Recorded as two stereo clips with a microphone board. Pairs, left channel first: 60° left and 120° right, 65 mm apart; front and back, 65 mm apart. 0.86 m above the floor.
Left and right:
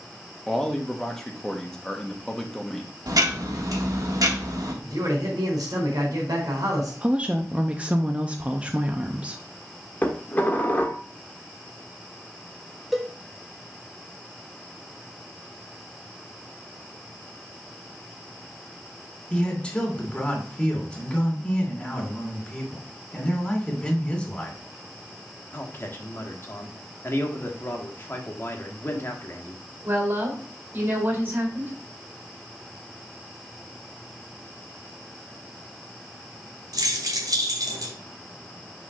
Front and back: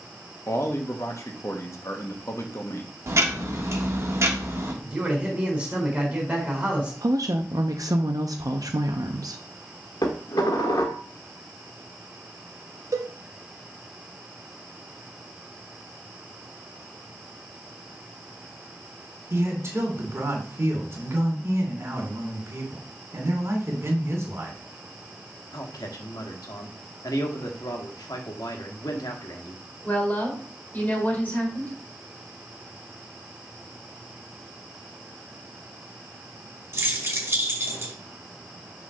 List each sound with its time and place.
0.5 s a man speaking: 25° right, 1.3 m
3.1 s ticking: 135° right, 1.4 m
4.8 s a man speaking: 110° right, 3.5 m
7.0 s a woman speaking: 170° left, 0.6 m
10.0 s dishes clattering: 5° right, 1.2 m
12.9 s a cowbell: 150° left, 0.6 m
19.3 s a man speaking: 130° left, 2.5 m
25.5 s a man speaking: 5° left, 1.4 m
29.8 s a woman speaking: 65° right, 3.5 m
36.7 s keys jangling: 130° right, 2.5 m